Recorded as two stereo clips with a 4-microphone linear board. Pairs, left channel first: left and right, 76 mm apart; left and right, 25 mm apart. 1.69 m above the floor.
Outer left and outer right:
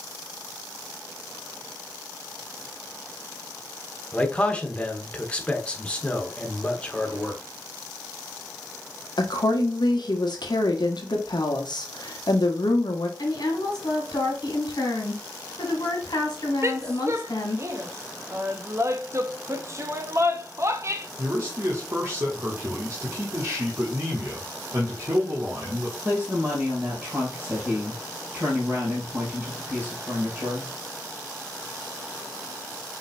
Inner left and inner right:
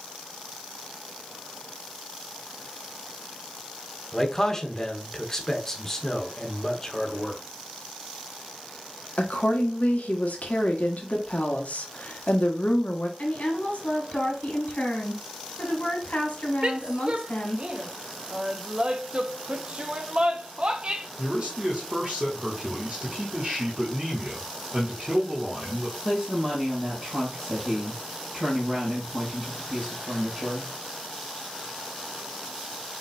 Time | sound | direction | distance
4.1 | a man speaking | 15° left (ahead or behind) | 1.1 m
9.2 | a woman speaking | 70° left (ahead or behind) | 1.3 m
13.2 | a woman speaking | 65° left (ahead or behind) | 2.5 m
16.6 | a woman speaking | 40° right (ahead or behind) | 0.5 m
21.2 | a man speaking | 45° right (ahead or behind) | 1.7 m
26.1 | a woman speaking | 25° right (ahead or behind) | 2 m